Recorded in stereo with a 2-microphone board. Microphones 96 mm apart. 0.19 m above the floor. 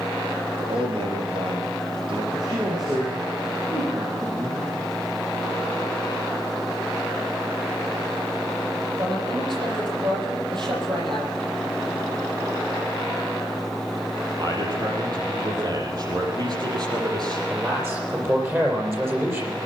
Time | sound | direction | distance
0.6 | a man speaking | 65° right (ahead or behind) | 4 m
2.3 | a man speaking | 45° right (ahead or behind) | 7.5 m
9.0 | a woman speaking | 55° right (ahead or behind) | 7 m
14.4 | a man speaking | 45° right (ahead or behind) | 6.5 m
17.5 | a man speaking | 25° right (ahead or behind) | 6 m